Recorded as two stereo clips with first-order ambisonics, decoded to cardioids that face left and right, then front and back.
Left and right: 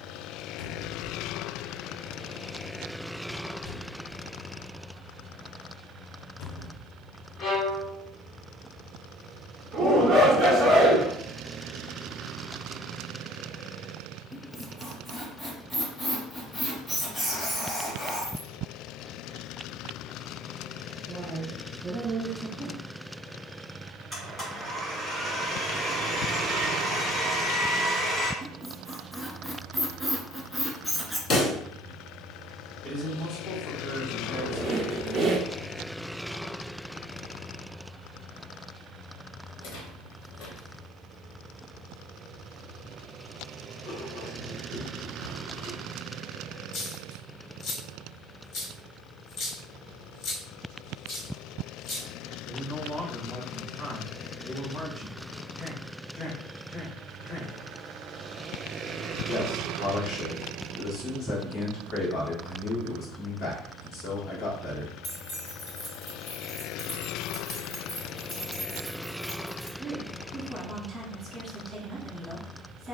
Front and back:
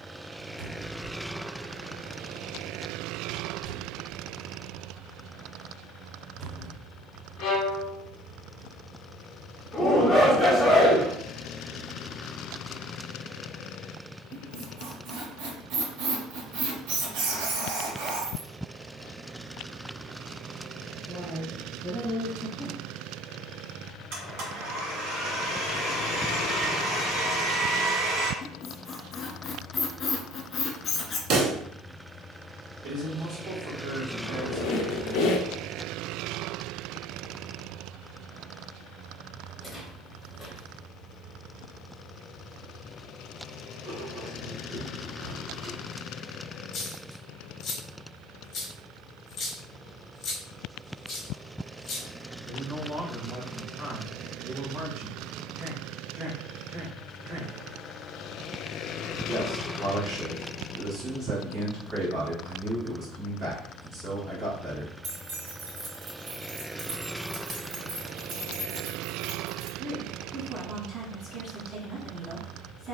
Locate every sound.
0.6 s a cupboard door: 120° left, 0.5 m
7.4 s a violin: 30° left, 0.8 m
9.7 s a shout: 45° right, 0.7 m
14.3 s a squeak: 170° left, 1.9 m
21.1 s a man speaking: 55° right, 0.6 m
24.1 s a blender: 175° left, 1.8 m
28.4 s a squeak: 15° left, 0.6 m
31.3 s a pop: 145° left, 0.9 m
32.8 s a man speaking: 140° left, 1.6 m
34.2 s a squeak: 25° right, 0.5 m
39.6 s a rattle: 80° left, 1.1 m
43.9 s writing: 125° left, 2.0 m
46.7 s a dropped coin: 50° left, 1.3 m
52.5 s a man speaking: 130° left, 1.4 m
59.3 s a man speaking: 120° left, 1.6 m
65.0 s keys jangling: 145° left, 1.5 m
69.8 s a woman speaking: 145° right, 1.3 m